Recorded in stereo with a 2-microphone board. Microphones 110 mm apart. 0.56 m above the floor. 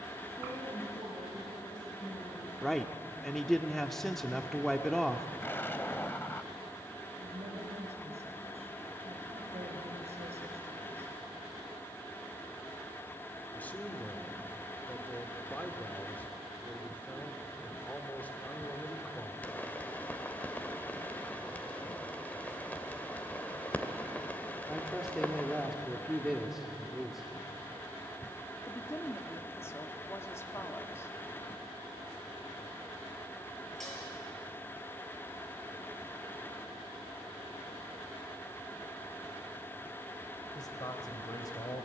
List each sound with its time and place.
0.4 s a woman speaking: 40° left (ahead or behind), 7.5 m
2.6 s a man speaking: 5° left (ahead or behind), 0.9 m
5.4 s an explosion: 20° left (ahead or behind), 0.8 m
7.2 s a woman speaking: 70° right (ahead or behind), 8 m
13.5 s a man speaking: 15° left (ahead or behind), 1.9 m
19.4 s a pop: 15° left (ahead or behind), 1.8 m
24.7 s a man speaking: 5° right (ahead or behind), 1.6 m
28.6 s a woman speaking: 25° left (ahead or behind), 1.3 m
33.8 s dishes clattering: 5° left (ahead or behind), 9 m
40.5 s a man speaking: 40° left (ahead or behind), 2 m